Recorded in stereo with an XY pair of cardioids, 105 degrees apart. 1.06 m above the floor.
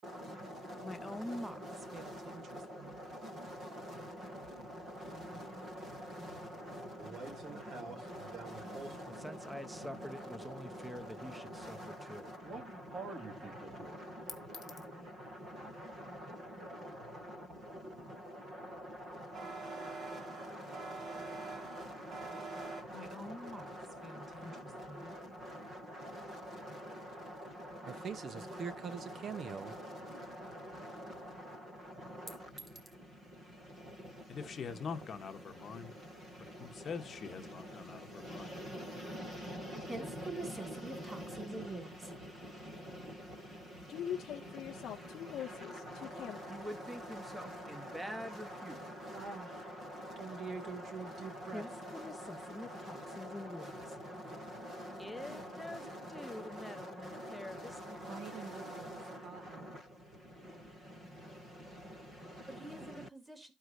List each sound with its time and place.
0.8 s a woman speaking: 25° left, 1.1 m; by 3.1 s 70° right, 1.5 m
7.0 s a man speaking: 60° right, 3 m
9.1 s a man speaking: 5° right, 0.8 m
12.4 s a man speaking: 50° right, 2 m
14.3 s a clink: 40° left, 1.1 m
19.3 s a buzzer: 60° right, 1.8 m
22.9 s a woman speaking: 30° right, 3.5 m
27.9 s a man speaking: 55° right, 0.8 m
32.3 s a clink: 25° right, 2 m
34.3 s a man speaking: 50° left, 1.0 m
39.9 s a woman speaking: 15° right, 2 m
43.9 s a woman speaking: 70° left, 0.6 m
46.5 s a man speaking: 10° right, 1.0 m
49.1 s a woman speaking: 50° right, 2.0 m
51.5 s a woman speaking: 10° left, 0.6 m
55.0 s a woman speaking: 10° left, 0.7 m
58.0 s a woman speaking: 60° right, 1.4 m
62.5 s a woman speaking: 15° right, 1.8 m